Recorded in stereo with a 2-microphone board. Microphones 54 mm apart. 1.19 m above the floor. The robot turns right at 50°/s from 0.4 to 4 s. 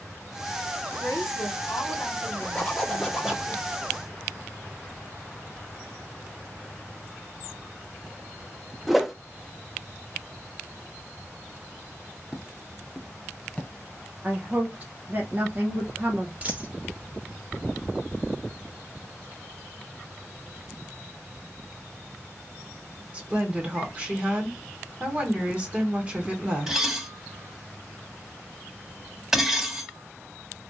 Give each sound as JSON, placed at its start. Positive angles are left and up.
{"t": 1.0, "sound": "a woman speaking", "azimuth_deg": 75, "distance_m": 1.9}
{"t": 2.5, "sound": "a zipper", "azimuth_deg": 160, "distance_m": 1.7}
{"t": 8.9, "sound": "a whoosh", "side_deg": -5, "distance_m": 0.5}
{"t": 12.3, "sound": "footsteps", "side_deg": -15, "distance_m": 1.2}
{"t": 14.2, "sound": "a woman speaking", "side_deg": -35, "distance_m": 0.8}
{"t": 16.4, "sound": "a dropped coin", "side_deg": -30, "distance_m": 1.5}
{"t": 23.1, "sound": "a woman speaking", "side_deg": -25, "distance_m": 1.5}
{"t": 26.7, "sound": "dishes clattering", "side_deg": -10, "distance_m": 1.4}